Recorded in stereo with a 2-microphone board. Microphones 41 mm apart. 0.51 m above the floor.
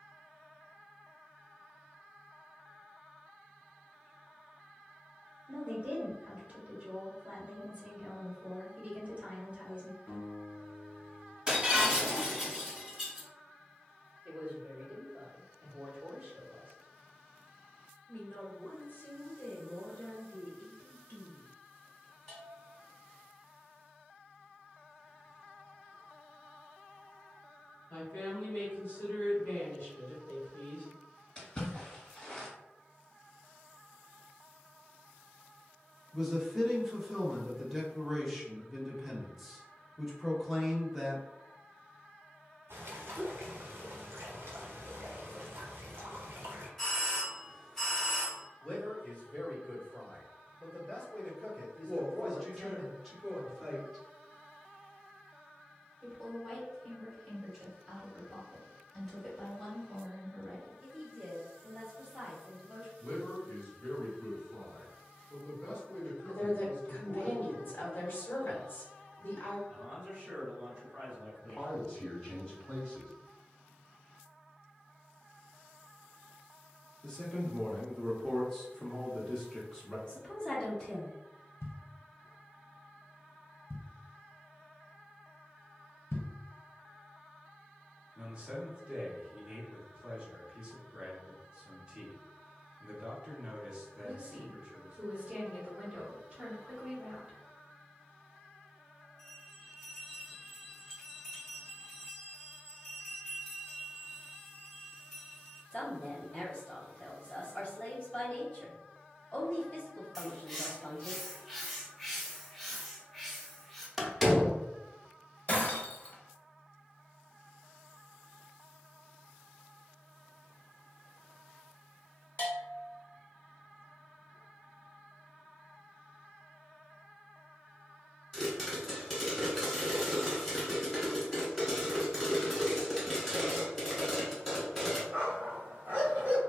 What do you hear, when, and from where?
5.5 s a woman speaking: 30° right (ahead or behind), 1.1 m
10.1 s a guitar: 45° left (ahead or behind), 1.8 m
11.5 s breaking glass: 20° right (ahead or behind), 1.1 m
14.2 s a man speaking: 35° right (ahead or behind), 1.2 m
18.1 s a woman speaking: 45° left (ahead or behind), 1.0 m
22.3 s a bell: 20° left (ahead or behind), 1.1 m
27.9 s a woman speaking: 50° left (ahead or behind), 1.4 m
31.4 s a splash: 25° left (ahead or behind), 1.2 m
36.1 s a man speaking: 5° right (ahead or behind), 0.8 m
42.7 s a bird: 75° right (ahead or behind), 1.1 m
46.8 s a doorbell: 5° left (ahead or behind), 1.2 m
48.6 s a man speaking: 25° left (ahead or behind), 1.4 m
51.8 s a woman speaking: centre (ahead or behind), 1.2 m
56.0 s a woman speaking: centre (ahead or behind), 1.8 m
60.8 s a woman speaking: 20° right (ahead or behind), 0.9 m
63.0 s a man speaking: 30° left (ahead or behind), 1.4 m
66.3 s a woman speaking: 50° left (ahead or behind), 1.2 m
69.7 s a man speaking: 20° right (ahead or behind), 1.3 m
71.4 s a man speaking: 15° left (ahead or behind), 0.9 m
77.0 s a man speaking: 10° left (ahead or behind), 0.7 m
80.1 s a woman speaking: 20° left (ahead or behind), 1.1 m
81.6 s a thud: 75° left (ahead or behind), 1.2 m
88.2 s a man speaking: 25° right (ahead or behind), 0.9 m
94.0 s a woman speaking: 30° right (ahead or behind), 1.2 m
99.2 s a bell: 5° left (ahead or behind), 1.1 m
105.7 s a woman speaking: 30° left (ahead or behind), 1.1 m
110.2 s a bird: centre (ahead or behind), 0.7 m
114.0 s a door slam: 5° right (ahead or behind), 0.6 m
115.5 s breaking glass: 40° left (ahead or behind), 0.7 m
122.4 s a bell: 45° left (ahead or behind), 0.7 m
128.3 s a pop: 5° left (ahead or behind), 1.4 m
135.1 s a dog barking: 40° right (ahead or behind), 1.1 m